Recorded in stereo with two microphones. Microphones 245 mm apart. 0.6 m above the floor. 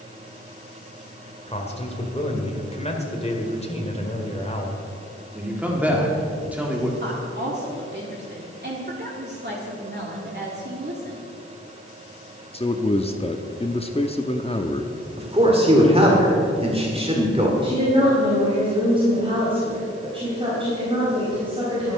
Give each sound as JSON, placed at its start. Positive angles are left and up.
{"t": 1.5, "sound": "a man speaking", "side_deg": 25, "distance_m": 1.9}
{"t": 5.3, "sound": "a man speaking", "side_deg": -5, "distance_m": 1.7}
{"t": 7.0, "sound": "a woman speaking", "side_deg": -45, "distance_m": 1.6}
{"t": 12.5, "sound": "a man speaking", "side_deg": 25, "distance_m": 0.7}
{"t": 15.2, "sound": "a man speaking", "side_deg": -25, "distance_m": 1.8}
{"t": 17.6, "sound": "a woman speaking", "side_deg": -20, "distance_m": 3.5}